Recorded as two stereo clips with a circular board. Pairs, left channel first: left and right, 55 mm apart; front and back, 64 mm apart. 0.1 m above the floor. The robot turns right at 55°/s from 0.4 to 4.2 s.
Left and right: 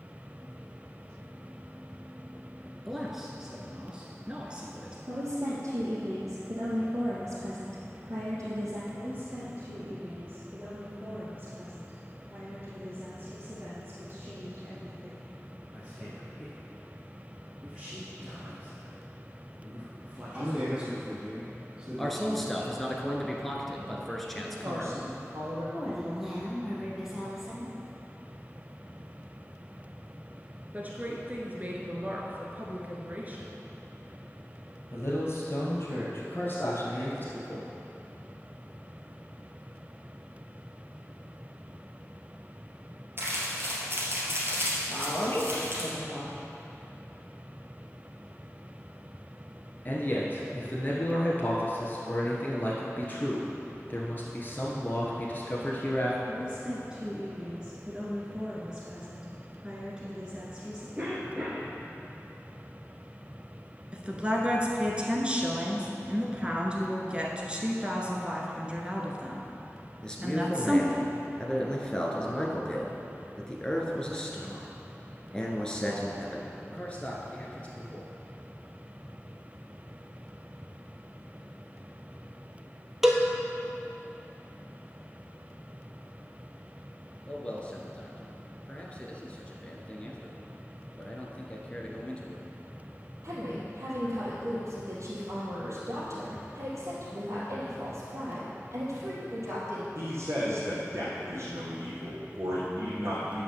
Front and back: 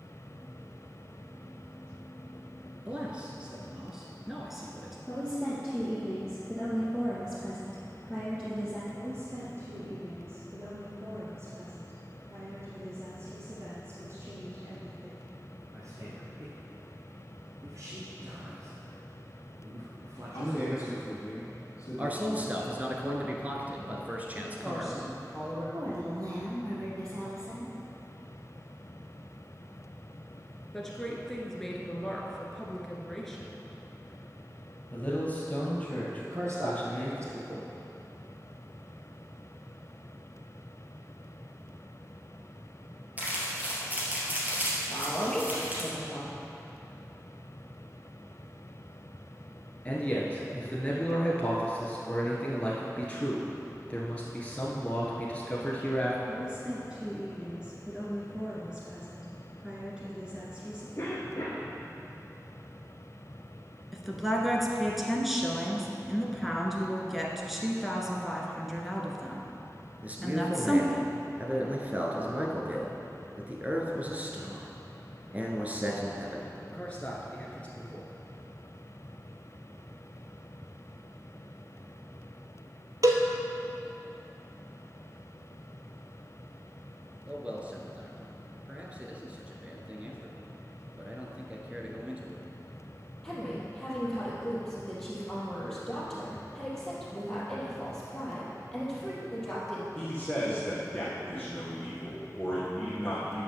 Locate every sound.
2.9 s a man speaking: 175° right, 1.1 m; by 5.0 s 105° right, 1.1 m
5.1 s a woman speaking: 90° right, 3 m
8.9 s a woman speaking: 145° right, 2 m
15.7 s a man speaking: 165° right, 2.5 m
20.3 s a man speaking: 20° right, 3 m
22.0 s a man speaking: 170° left, 1.1 m
24.4 s a woman speaking: 95° right, 3 m
25.7 s a woman speaking: 175° right, 3 m
30.7 s a woman speaking: 80° right, 1.4 m
34.9 s a man speaking: 65° left, 2 m
36.2 s a man speaking: 140° left, 3 m
43.2 s crumpling: 120° right, 2.5 m
44.9 s a woman speaking: 75° left, 1.7 m
49.9 s a man speaking: 60° left, 1.3 m
56.3 s a woman speaking: 135° right, 1.6 m
61.0 s a cough: 30° right, 1.7 m
63.9 s a woman speaking: 95° right, 1.1 m
70.0 s a man speaking: 150° left, 1.3 m
76.7 s a man speaking: 50° left, 1.2 m
83.0 s a cowbell: 170° right, 0.9 m
87.3 s a man speaking: 135° left, 1.3 m
93.2 s a woman speaking: 80° right, 3 m
100.0 s a man speaking: 80° right, 2.5 m